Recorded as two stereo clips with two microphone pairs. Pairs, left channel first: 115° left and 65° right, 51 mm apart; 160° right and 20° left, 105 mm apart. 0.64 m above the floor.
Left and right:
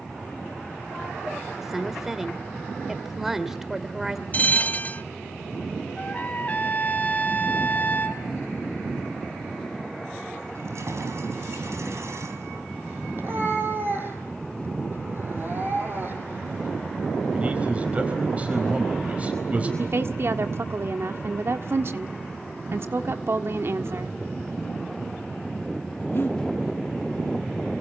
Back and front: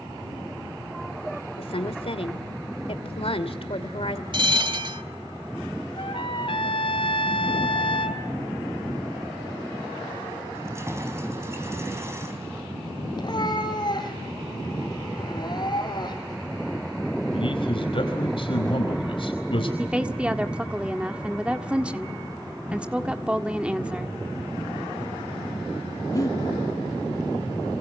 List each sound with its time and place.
1.6 s a woman speaking: 145° right, 2.5 m
4.3 s a bell: 60° left, 0.7 m
6.0 s a trumpet: 175° left, 4 m
10.6 s keys jangling: 45° right, 4 m
13.1 s a cat meowing: 110° right, 6 m
17.3 s a man speaking: 125° right, 4 m
19.8 s a woman speaking: 55° right, 1.6 m
26.1 s breathing: 150° left, 0.9 m